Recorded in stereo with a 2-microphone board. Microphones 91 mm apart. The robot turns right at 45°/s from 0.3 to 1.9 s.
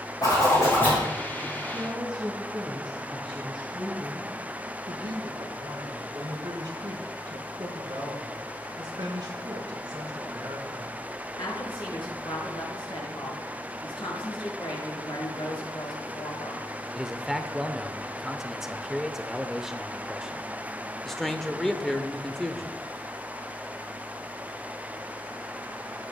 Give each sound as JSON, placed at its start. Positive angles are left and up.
{"t": 0.2, "sound": "a zipper", "azimuth_deg": 135, "distance_m": 7.5}
{"t": 1.7, "sound": "a woman speaking", "side_deg": 0, "distance_m": 3.0}
{"t": 4.9, "sound": "a woman speaking", "side_deg": -50, "distance_m": 4.5}
{"t": 11.4, "sound": "a woman speaking", "side_deg": 65, "distance_m": 6.0}
{"t": 16.9, "sound": "a man speaking", "side_deg": -5, "distance_m": 0.9}
{"t": 21.1, "sound": "a man speaking", "side_deg": 5, "distance_m": 1.0}